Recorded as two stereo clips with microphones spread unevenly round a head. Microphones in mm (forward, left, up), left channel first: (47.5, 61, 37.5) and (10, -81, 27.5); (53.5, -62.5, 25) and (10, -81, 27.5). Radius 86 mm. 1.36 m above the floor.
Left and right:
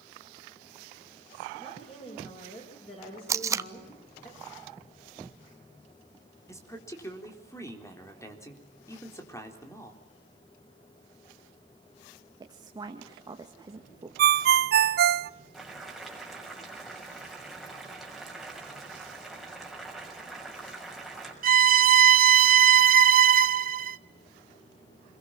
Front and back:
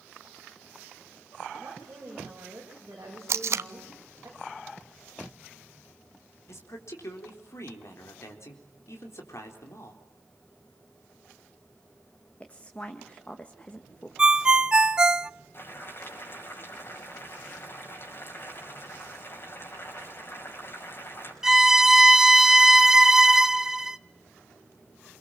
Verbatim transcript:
His particularly free manner of dancing even surprised them all. It's swine, all this peasant fool.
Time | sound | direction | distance
1.6 | a woman speaking | 135° left | 8 m
3.3 | tape being pulled | 170° right | 0.5 m
6.5 | a man speaking | 5° left | 3.5 m
12.4 | a woman speaking | 40° right | 1.6 m
14.2 | a ringtone | 85° right | 0.5 m
15.5 | boiling | 15° right | 6.5 m
21.4 | a violin | 75° right | 0.7 m